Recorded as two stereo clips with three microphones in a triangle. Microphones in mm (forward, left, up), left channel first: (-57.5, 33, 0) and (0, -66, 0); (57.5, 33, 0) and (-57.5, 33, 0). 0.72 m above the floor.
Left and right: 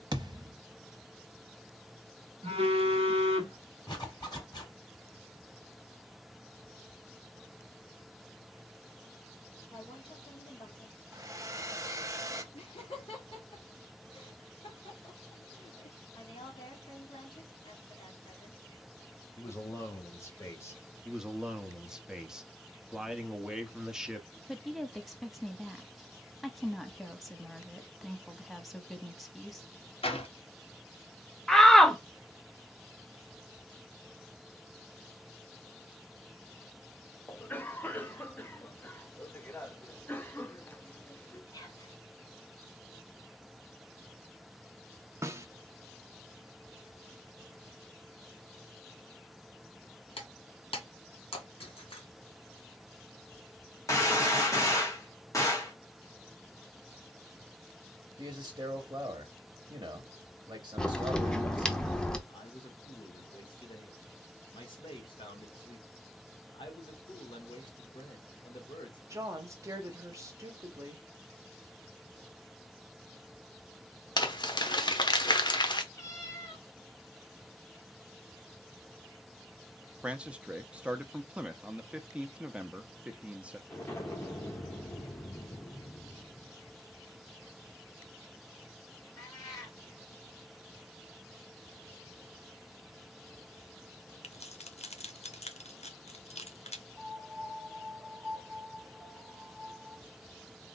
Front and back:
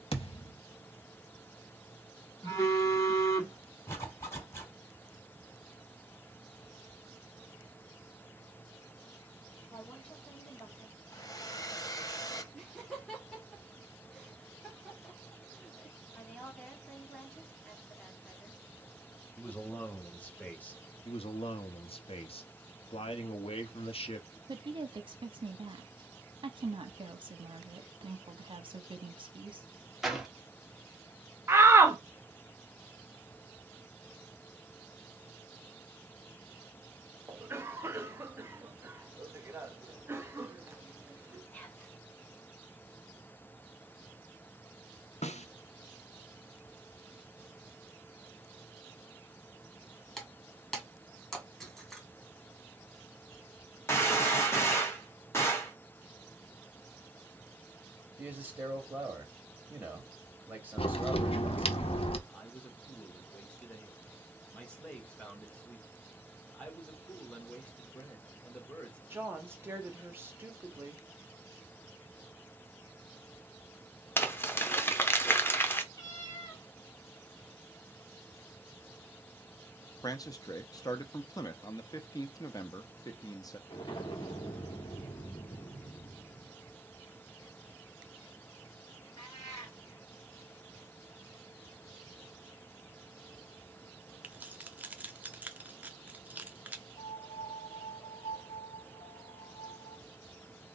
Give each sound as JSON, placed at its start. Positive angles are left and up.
{"t": 0.1, "sound": "a thud", "azimuth_deg": -20, "distance_m": 0.8}
{"t": 2.4, "sound": "a phone buzzing", "azimuth_deg": -60, "distance_m": 1.4}
{"t": 3.9, "sound": "a zipper", "azimuth_deg": 65, "distance_m": 2.0}
{"t": 9.7, "sound": "a woman speaking", "azimuth_deg": 75, "distance_m": 1.9}
{"t": 11.1, "sound": "a hair dryer", "azimuth_deg": -25, "distance_m": 0.6}
{"t": 12.5, "sound": "laughter", "azimuth_deg": 90, "distance_m": 1.6}
{"t": 16.1, "sound": "a woman speaking", "azimuth_deg": 80, "distance_m": 2.0}
{"t": 19.4, "sound": "a man speaking", "azimuth_deg": 70, "distance_m": 1.2}
{"t": 21.1, "sound": "a man speaking", "azimuth_deg": 25, "distance_m": 0.9}
{"t": 24.5, "sound": "a woman speaking", "azimuth_deg": -150, "distance_m": 0.8}
{"t": 30.0, "sound": "a door slam", "azimuth_deg": 95, "distance_m": 1.2}
{"t": 31.5, "sound": "a shout", "azimuth_deg": -160, "distance_m": 0.7}
{"t": 37.3, "sound": "a cough", "azimuth_deg": 165, "distance_m": 0.7}
{"t": 41.5, "sound": "whispering", "azimuth_deg": 75, "distance_m": 1.8}
{"t": 45.2, "sound": "a snare drum", "azimuth_deg": 5, "distance_m": 0.5}
{"t": 50.2, "sound": "breaking glass", "azimuth_deg": 85, "distance_m": 1.7}
{"t": 53.9, "sound": "a gunshot", "azimuth_deg": 65, "distance_m": 1.5}
{"t": 58.2, "sound": "a man speaking", "azimuth_deg": -110, "distance_m": 1.3}
{"t": 60.8, "sound": "a crack", "azimuth_deg": 35, "distance_m": 0.6}
{"t": 62.3, "sound": "a man speaking", "azimuth_deg": 80, "distance_m": 1.8}
{"t": 69.1, "sound": "a woman speaking", "azimuth_deg": -115, "distance_m": 1.2}
{"t": 74.2, "sound": "crumpling", "azimuth_deg": 70, "distance_m": 0.7}
{"t": 75.9, "sound": "a cat meowing", "azimuth_deg": 60, "distance_m": 1.7}
{"t": 80.0, "sound": "a man speaking", "azimuth_deg": 10, "distance_m": 0.7}
{"t": 83.7, "sound": "an explosion", "azimuth_deg": 50, "distance_m": 1.0}
{"t": 89.2, "sound": "a cat meowing", "azimuth_deg": 60, "distance_m": 2.0}
{"t": 94.2, "sound": "keys jangling", "azimuth_deg": 105, "distance_m": 0.6}
{"t": 97.0, "sound": "a piano", "azimuth_deg": 25, "distance_m": 1.6}